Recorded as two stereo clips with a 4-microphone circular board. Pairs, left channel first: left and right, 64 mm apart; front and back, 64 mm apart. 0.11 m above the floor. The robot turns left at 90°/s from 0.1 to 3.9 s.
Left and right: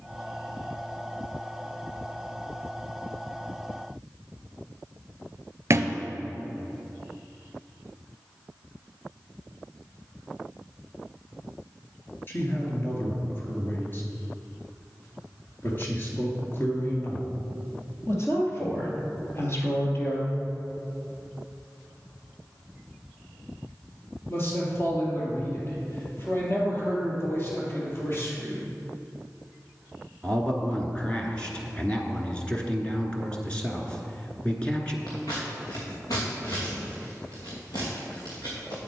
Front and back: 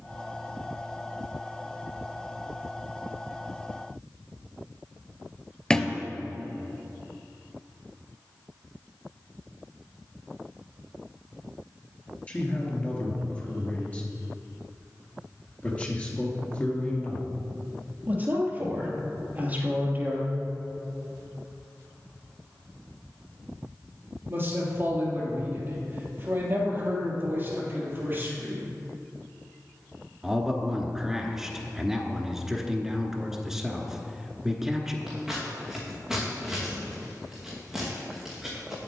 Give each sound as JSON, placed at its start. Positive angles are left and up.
{"t": 5.7, "sound": "a thud", "azimuth_deg": -75, "distance_m": 0.6}
{"t": 12.3, "sound": "a man speaking", "azimuth_deg": 55, "distance_m": 2.0}
{"t": 18.1, "sound": "a woman speaking", "azimuth_deg": 120, "distance_m": 2.5}
{"t": 24.3, "sound": "a man speaking", "azimuth_deg": 130, "distance_m": 3.0}
{"t": 30.2, "sound": "a man speaking", "azimuth_deg": 110, "distance_m": 1.1}
{"t": 35.1, "sound": "scissors", "azimuth_deg": 95, "distance_m": 3.0}